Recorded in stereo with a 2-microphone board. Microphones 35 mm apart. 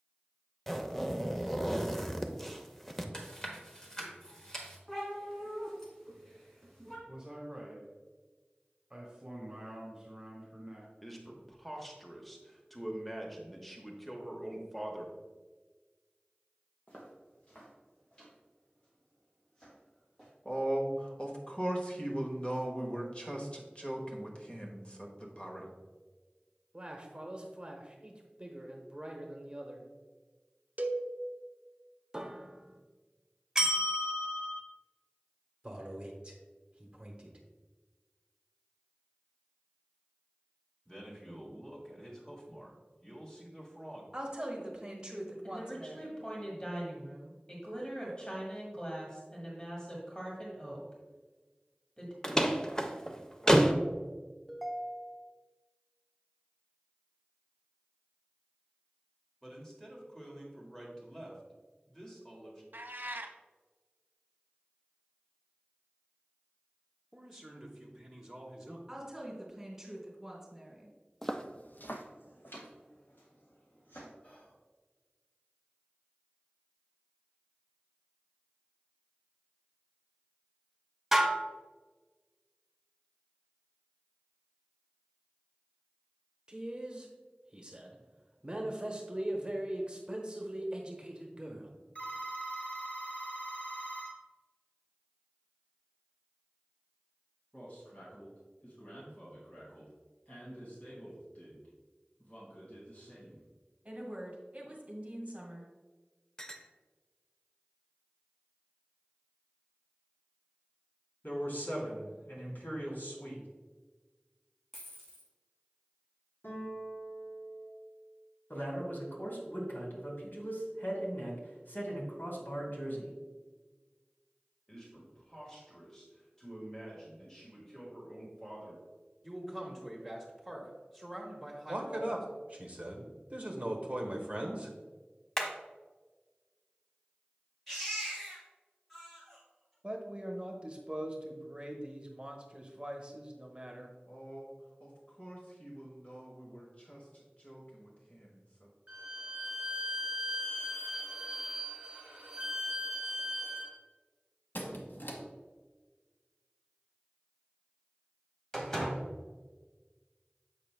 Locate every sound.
0.7 s a zipper: 5° left (ahead or behind), 0.6 m
3.1 s chewing: 20° left (ahead or behind), 1.2 m
4.9 s a cat meowing: 15° left (ahead or behind), 2 m
7.1 s a man speaking: 15° right (ahead or behind), 1.4 m
11.0 s a man speaking: 5° left (ahead or behind), 0.8 m
16.9 s footsteps: 40° left (ahead or behind), 1.9 m; by 20.3 s 15° left (ahead or behind), 4 m
20.4 s a man speaking: 30° left (ahead or behind), 1.1 m
26.7 s a man speaking: 30° right (ahead or behind), 0.9 m
30.8 s a cowbell: 50° right (ahead or behind), 0.6 m
32.1 s a piano: 20° right (ahead or behind), 0.5 m
33.5 s a bell: 20° right (ahead or behind), 1.0 m
35.6 s a man speaking: 20° right (ahead or behind), 1.1 m
40.9 s a man speaking: 15° left (ahead or behind), 1.3 m
44.1 s a woman speaking: 15° right (ahead or behind), 1.2 m
45.4 s a woman speaking: 25° left (ahead or behind), 1.5 m
52.2 s a door slam: 20° left (ahead or behind), 0.5 m
54.5 s a ringtone: 5° left (ahead or behind), 0.7 m
59.4 s a man speaking: 15° left (ahead or behind), 1.4 m
62.7 s a cat meowing: 65° right (ahead or behind), 0.5 m
67.1 s a man speaking: 10° right (ahead or behind), 0.8 m
68.9 s a woman speaking: 10° right (ahead or behind), 1.8 m
71.2 s footsteps: 5° left (ahead or behind), 0.6 m; by 74.1 s 65° left (ahead or behind), 2.5 m
74.2 s whispering: 45° left (ahead or behind), 1.8 m
81.1 s dishes clattering: 5° right (ahead or behind), 0.6 m
86.5 s a man speaking: 25° right (ahead or behind), 1.0 m
92.0 s a phone ringing: 35° left (ahead or behind), 1.2 m
97.5 s a man speaking: 40° left (ahead or behind), 2.5 m
103.8 s a woman speaking: 35° right (ahead or behind), 1.6 m
106.4 s a clink: 20° left (ahead or behind), 0.5 m
111.2 s a man speaking: 65° left (ahead or behind), 2.5 m
114.7 s a dropped coin: 5° left (ahead or behind), 2 m
116.4 s a guitar: 70° left (ahead or behind), 2.5 m
118.5 s a man speaking: 60° left (ahead or behind), 1.8 m
124.7 s a man speaking: 15° left (ahead or behind), 1.8 m
129.2 s a man speaking: centre (ahead or behind), 1.0 m
131.7 s a man speaking: 35° right (ahead or behind), 0.9 m
135.4 s hammering: 15° left (ahead or behind), 1.1 m
137.7 s a baby crying: 10° left (ahead or behind), 3 m
139.8 s a man speaking: 30° right (ahead or behind), 1.0 m
144.1 s a man speaking: 40° left (ahead or behind), 1.1 m
148.9 s a violin: 35° right (ahead or behind), 2.5 m
154.6 s a squeak: 65° left (ahead or behind), 0.9 m
158.5 s a door slam: 15° left (ahead or behind), 1.5 m